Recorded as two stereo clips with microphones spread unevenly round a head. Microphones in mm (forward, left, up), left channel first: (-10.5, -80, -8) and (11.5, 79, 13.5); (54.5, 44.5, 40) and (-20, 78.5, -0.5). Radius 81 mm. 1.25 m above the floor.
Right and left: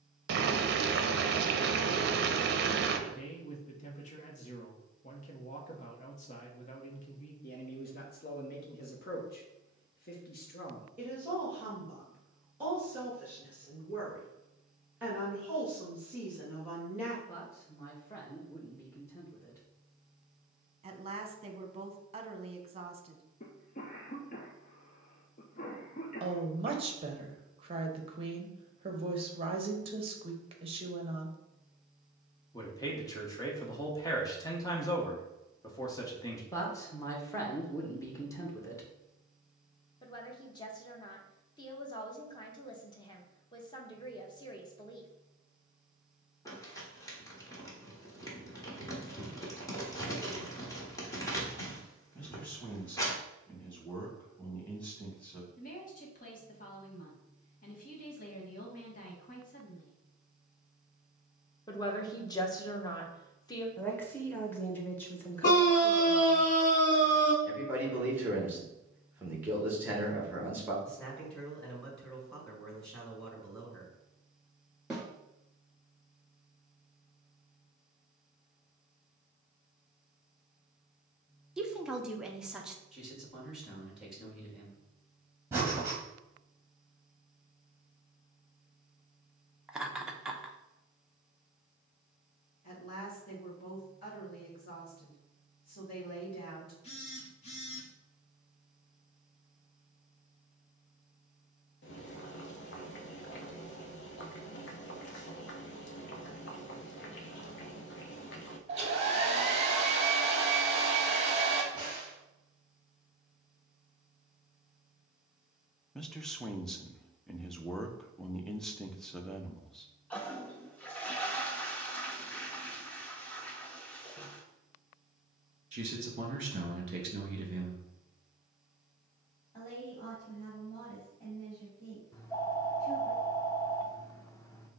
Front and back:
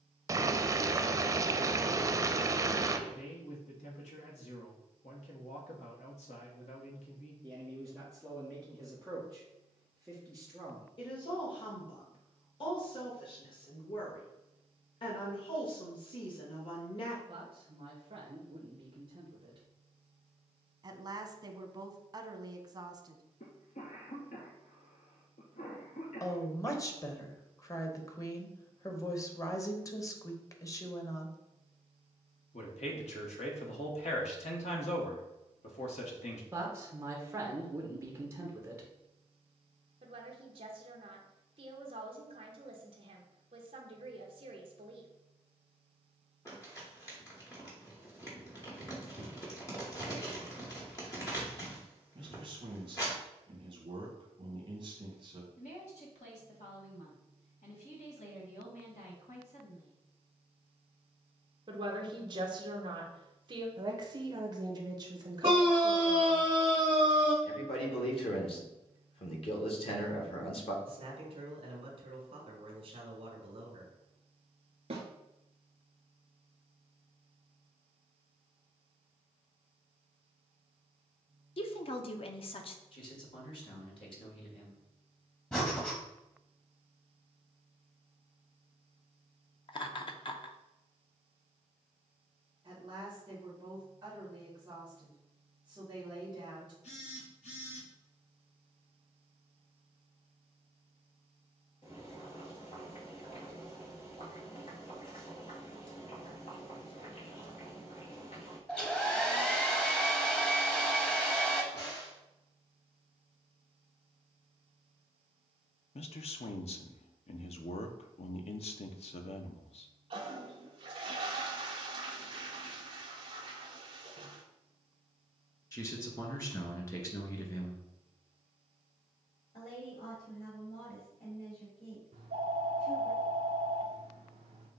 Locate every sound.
0.3 s boiling: 90° left, 0.5 m
3.1 s a man speaking: 50° right, 0.8 m
7.4 s a man speaking: 120° right, 0.9 m
11.0 s a woman speaking: straight ahead, 1.6 m
17.3 s a man speaking: 170° right, 1.0 m
20.8 s a woman speaking: 140° left, 0.8 m
23.4 s a cough: 60° right, 0.6 m
26.2 s a woman speaking: 25° left, 0.9 m
32.5 s a man speaking: 30° right, 1.0 m
36.5 s a man speaking: 165° right, 1.0 m
40.0 s a woman speaking: 165° right, 0.9 m
46.5 s crumpling: 25° right, 1.2 m
52.1 s a man speaking: straight behind, 1.8 m
55.6 s a woman speaking: 55° right, 1.3 m
61.7 s a woman speaking: 165° right, 0.9 m
63.8 s a woman speaking: 175° right, 1.1 m
65.4 s a scream: 140° right, 2 m
67.4 s a man speaking: straight ahead, 1.2 m
70.8 s a man speaking: 175° left, 1.8 m
74.9 s a snare drum: 170° left, 1.6 m
81.6 s a woman speaking: 10° right, 0.6 m
82.9 s a man speaking: 5° right, 1.7 m
85.5 s breathing: 15° left, 1.6 m
89.7 s laughter: 5° right, 0.7 m
92.6 s a woman speaking: 130° right, 1.5 m
96.8 s a phone buzzing: 45° right, 1.0 m
101.8 s boiling: 85° right, 0.8 m
108.7 s a hair dryer: 40° left, 0.9 m
111.7 s a crack: 15° left, 2.5 m
116.0 s a man speaking: 15° right, 0.6 m
120.1 s a toilet flushing: 175° left, 0.6 m
125.7 s a man speaking: 30° left, 1.5 m
129.5 s a woman speaking: 15° right, 2.5 m
132.1 s a phone ringing: 175° right, 0.6 m